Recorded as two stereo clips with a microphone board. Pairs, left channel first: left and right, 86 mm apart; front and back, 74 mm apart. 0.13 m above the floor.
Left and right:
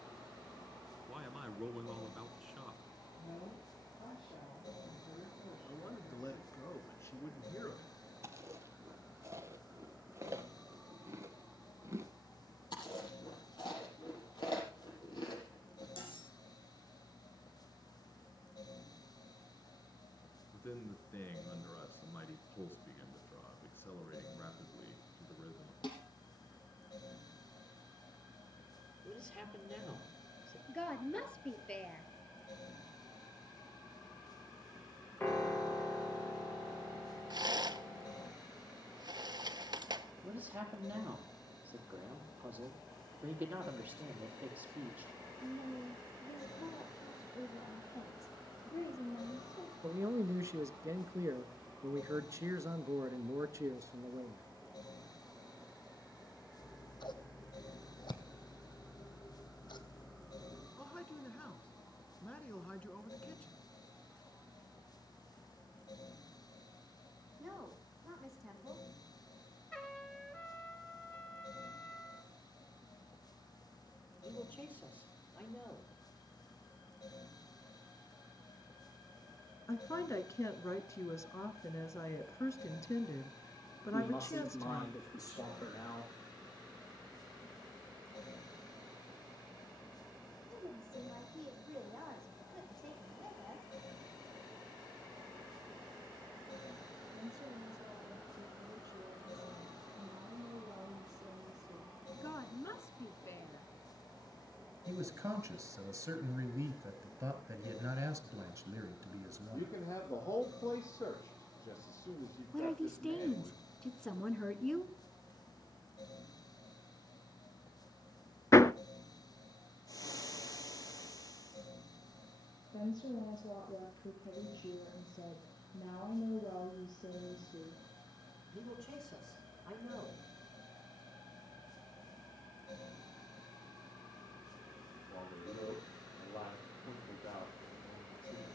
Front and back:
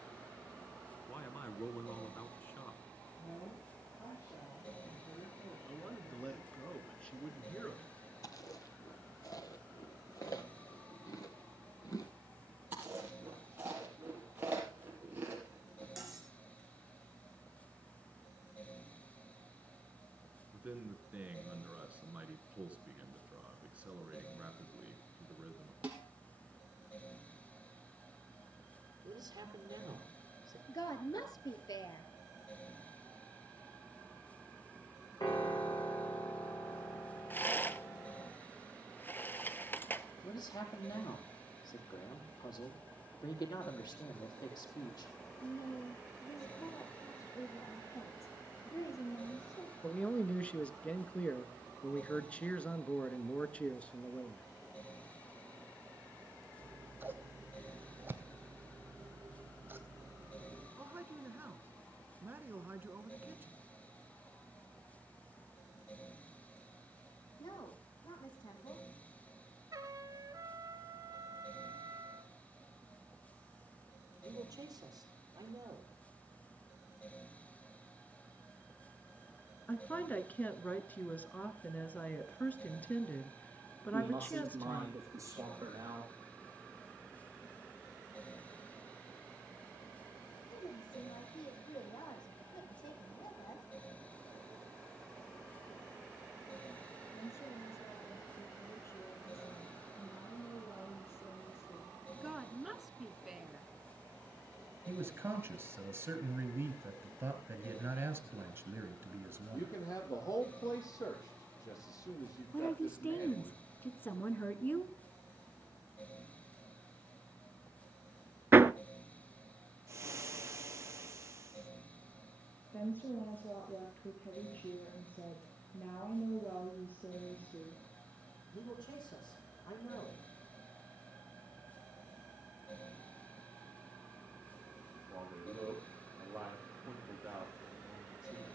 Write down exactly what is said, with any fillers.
Why am I rolling all about the shop? I wanted to let it go, but she wouldn't hear of it. Within the thing under us, a mighty pulse began to throb, accelerating rapidly to the rhythm. What has happened now? God must be fair. What has happened now? Said Graham, puzzled, for he could not understand that fake speech. No, his heart was over our heads. There is a moment. But we only knew she was getting clear when we heard cheers on board and more cheers from the wing. I'll hide you in the house. Maddie will hide you over the kitchen. No, not Miss Temple. He will chase us, I know. I find I can't write to you as often as I at first intended, but I've a chance to. We mustn't mind if we stop her now. It didn't seem like he had really odds if he couldn't take him with us. Answer me so I don't keep little children saying, and I know well you say you see. God must be fair. He was conscious of a certain relief at the thought that he had not asked Blanche Leary to be his wife. You can have the whole place searched just as soon as you've got this. What are these stains? Did someone hurt you? Then Sir Lancelot left with heavy cheer and said, Now I know well ye say ye sue. He will chase us, I know. While they wrote, a laugh twinkled out along the cheek.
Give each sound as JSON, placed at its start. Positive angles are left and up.
{"t": 1.1, "sound": "a man speaking", "azimuth_deg": -10, "distance_m": 1.5}
{"t": 3.1, "sound": "a woman speaking", "azimuth_deg": 60, "distance_m": 6.5}
{"t": 5.7, "sound": "a man speaking", "azimuth_deg": 65, "distance_m": 1.8}
{"t": 8.2, "sound": "chewing", "azimuth_deg": -35, "distance_m": 1.1}
{"t": 12.7, "sound": "chewing", "azimuth_deg": 115, "distance_m": 5.0}
{"t": 16.0, "sound": "cutlery clinking", "azimuth_deg": 95, "distance_m": 4.0}
{"t": 20.5, "sound": "a man speaking", "azimuth_deg": 125, "distance_m": 1.8}
{"t": 25.8, "sound": "dishes clattering", "azimuth_deg": 110, "distance_m": 3.5}
{"t": 29.0, "sound": "a man speaking", "azimuth_deg": 170, "distance_m": 3.0}
{"t": 30.7, "sound": "a woman speaking", "azimuth_deg": 15, "distance_m": 2.5}
{"t": 35.2, "sound": "a piano", "azimuth_deg": 20, "distance_m": 4.5}
{"t": 37.3, "sound": "a rattle", "azimuth_deg": -60, "distance_m": 0.8}
{"t": 40.2, "sound": "a man speaking", "azimuth_deg": -20, "distance_m": 4.0}
{"t": 45.4, "sound": "a woman speaking", "azimuth_deg": 40, "distance_m": 3.5}
{"t": 49.8, "sound": "a man speaking", "azimuth_deg": -60, "distance_m": 1.3}
{"t": 56.6, "sound": "scissors", "azimuth_deg": 120, "distance_m": 1.3}
{"t": 60.8, "sound": "a man speaking", "azimuth_deg": 150, "distance_m": 1.5}
{"t": 67.4, "sound": "a woman speaking", "azimuth_deg": 0, "distance_m": 7.0}
{"t": 69.7, "sound": "a trumpet", "azimuth_deg": 165, "distance_m": 2.5}
{"t": 74.2, "sound": "a man speaking", "azimuth_deg": 160, "distance_m": 4.5}
{"t": 79.7, "sound": "a woman speaking", "azimuth_deg": 55, "distance_m": 1.7}
{"t": 83.9, "sound": "a man speaking", "azimuth_deg": 135, "distance_m": 6.0}
{"t": 90.5, "sound": "a woman speaking", "azimuth_deg": 5, "distance_m": 6.0}
{"t": 97.1, "sound": "a woman speaking", "azimuth_deg": -50, "distance_m": 3.5}
{"t": 102.1, "sound": "a woman speaking", "azimuth_deg": 95, "distance_m": 1.6}
{"t": 104.9, "sound": "a man speaking", "azimuth_deg": -135, "distance_m": 1.9}
{"t": 109.5, "sound": "a man speaking", "azimuth_deg": 35, "distance_m": 5.0}
{"t": 112.5, "sound": "a woman speaking", "azimuth_deg": 15, "distance_m": 1.5}
{"t": 118.5, "sound": "hammering", "azimuth_deg": 130, "distance_m": 0.5}
{"t": 119.9, "sound": "frying", "azimuth_deg": 130, "distance_m": 1.5}
{"t": 122.7, "sound": "a woman speaking", "azimuth_deg": 65, "distance_m": 3.5}
{"t": 128.5, "sound": "a man speaking", "azimuth_deg": 5, "distance_m": 9.0}
{"t": 135.1, "sound": "a man speaking", "azimuth_deg": 105, "distance_m": 6.5}